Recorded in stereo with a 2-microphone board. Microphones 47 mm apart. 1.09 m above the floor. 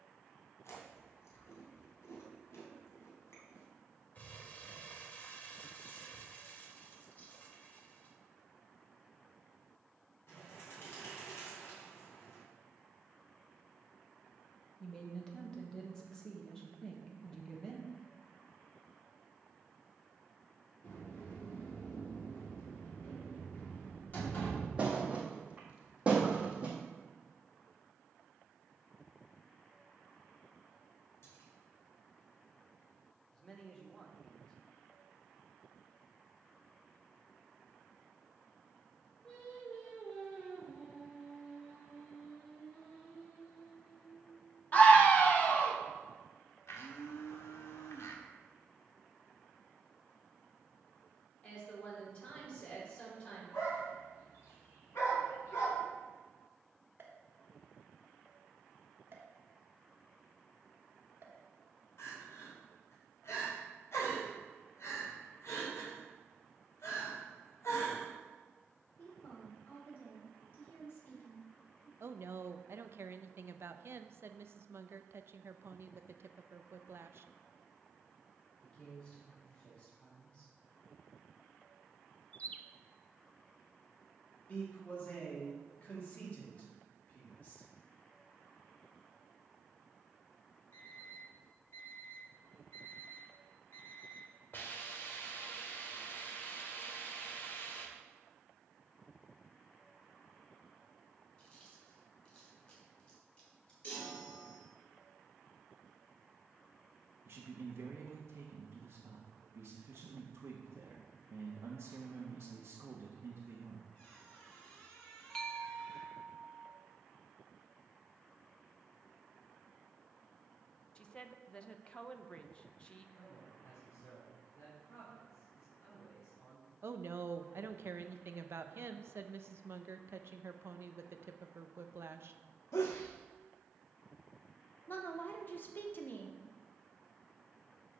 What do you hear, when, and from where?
0.6 s chewing: 70° left (ahead or behind), 2.5 m
4.2 s crumpling: 35° left (ahead or behind), 1.3 m
10.3 s a bird: 55° left (ahead or behind), 3.5 m
14.8 s a woman speaking: 10° left (ahead or behind), 1.3 m
20.8 s a sliding door: 35° left (ahead or behind), 2.5 m
24.8 s a thud: 25° right (ahead or behind), 2 m
31.2 s a splash: 60° left (ahead or behind), 3 m
33.3 s a man speaking: 10° left (ahead or behind), 1.5 m
39.2 s singing: 20° left (ahead or behind), 3 m
44.7 s a scream: 35° left (ahead or behind), 1.8 m
46.7 s a blender: 70° left (ahead or behind), 1.3 m
51.4 s a woman speaking: 30° left (ahead or behind), 4 m
53.5 s a dog barking: 60° left (ahead or behind), 4.5 m
57.0 s a pop: 55° right (ahead or behind), 1.6 m
62.0 s crying: 70° left (ahead or behind), 3 m
69.0 s a woman speaking: 40° left (ahead or behind), 3.5 m
72.0 s a woman speaking: 60° right (ahead or behind), 0.5 m
78.6 s a woman speaking: 30° left (ahead or behind), 3.5 m
82.3 s a bird: 25° left (ahead or behind), 0.5 m
84.5 s a man speaking: 35° left (ahead or behind), 3 m
90.7 s an alarm clock: 50° left (ahead or behind), 4 m
94.5 s a hiss: 50° left (ahead or behind), 2.5 m
101.4 s chewing: 25° left (ahead or behind), 4 m
103.8 s a chime: 35° left (ahead or behind), 3.5 m
107.2 s a man speaking: 75° right (ahead or behind), 1.2 m
113.9 s a squeak: 30° left (ahead or behind), 3 m
115.3 s a bell: 10° left (ahead or behind), 0.8 m
121.0 s a woman speaking: 25° left (ahead or behind), 0.7 m
123.2 s a man speaking: 60° left (ahead or behind), 4 m
126.8 s a woman speaking: 55° right (ahead or behind), 0.6 m
132.7 s a sneeze: 75° left (ahead or behind), 0.5 m
134.9 s a woman speaking: 45° left (ahead or behind), 0.9 m